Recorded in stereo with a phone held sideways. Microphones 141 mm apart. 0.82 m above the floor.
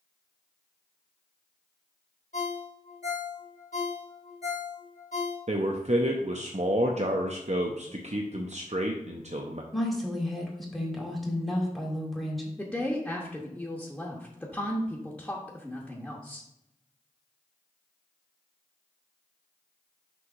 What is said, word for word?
They were fitted with small gyroscopes to keep them straight until the My silly head was banged often enough by low branches. The day after the eels left, the pond people talked of nothing else.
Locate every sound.
2.3 s a ringtone: 90° left, 1.8 m
5.5 s a man speaking: 55° right (ahead or behind), 0.6 m
9.7 s a woman speaking: centre (ahead or behind), 1.8 m
12.6 s a woman speaking: 10° left (ahead or behind), 0.8 m